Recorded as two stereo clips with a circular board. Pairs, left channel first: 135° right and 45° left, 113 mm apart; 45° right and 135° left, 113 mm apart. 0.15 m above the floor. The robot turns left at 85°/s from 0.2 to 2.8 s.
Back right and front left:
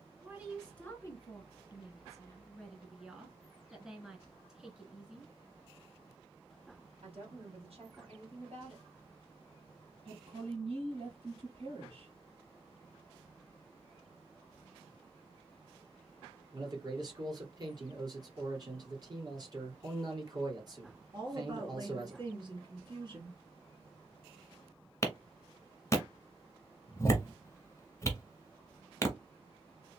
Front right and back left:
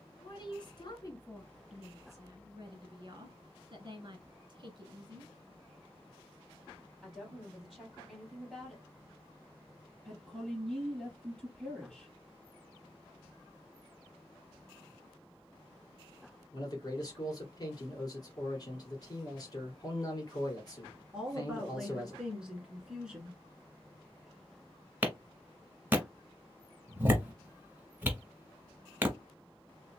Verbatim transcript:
What are you stopping for? demanded Snow, ready with a yacht, that they might take it easy. I don't remember the check or anything about it. Had Coligny left you to perish? One of the greatest schools of painting owes its origin to the tea master Honnami Koyatsu, all famed about also as things in confusion.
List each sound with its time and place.
0.2 s a woman speaking: 15° right, 1.8 m; by 5.3 s 125° left, 1.8 m
7.0 s a woman speaking: 45° left, 2.5 m
10.1 s a woman speaking: 45° left, 3 m
16.5 s a man speaking: straight ahead, 2 m
21.1 s a woman speaking: 55° left, 2 m
25.0 s a clap: 170° right, 1.0 m